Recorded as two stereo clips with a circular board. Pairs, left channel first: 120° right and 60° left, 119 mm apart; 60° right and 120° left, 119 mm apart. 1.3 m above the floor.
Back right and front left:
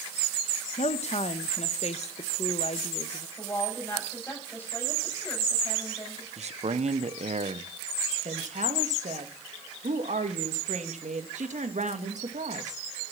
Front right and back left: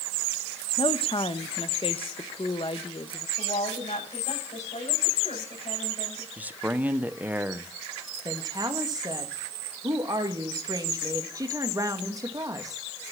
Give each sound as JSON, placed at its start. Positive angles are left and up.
{"t": 0.8, "sound": "a woman speaking", "azimuth_deg": -100, "distance_m": 0.9}
{"t": 3.4, "sound": "a woman speaking", "azimuth_deg": -50, "distance_m": 8.0}
{"t": 6.4, "sound": "a man speaking", "azimuth_deg": 45, "distance_m": 0.8}
{"t": 8.2, "sound": "a woman speaking", "azimuth_deg": 65, "distance_m": 2.0}
{"t": 11.3, "sound": "a woman speaking", "azimuth_deg": 60, "distance_m": 1.7}